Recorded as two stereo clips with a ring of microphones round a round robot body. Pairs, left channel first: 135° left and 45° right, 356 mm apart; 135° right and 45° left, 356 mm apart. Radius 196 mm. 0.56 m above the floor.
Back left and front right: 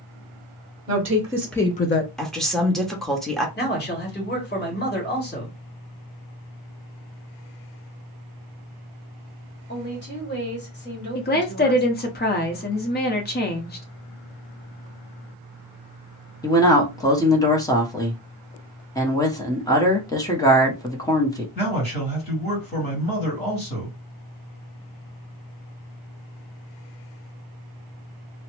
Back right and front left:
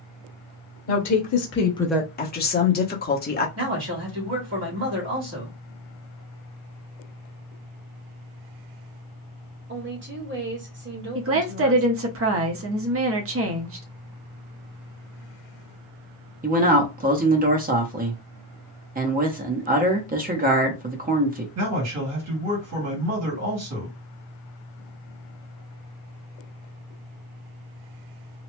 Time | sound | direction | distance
0.9 | a woman speaking | 110° right | 1.2 m
2.2 | a woman speaking | 135° right | 1.0 m
3.6 | a man speaking | 80° left | 1.9 m
9.7 | a woman speaking | 90° left | 1.6 m
11.2 | a woman speaking | 80° left | 0.9 m
16.4 | a man speaking | 70° left | 0.9 m
21.6 | a man speaking | 75° left | 2 m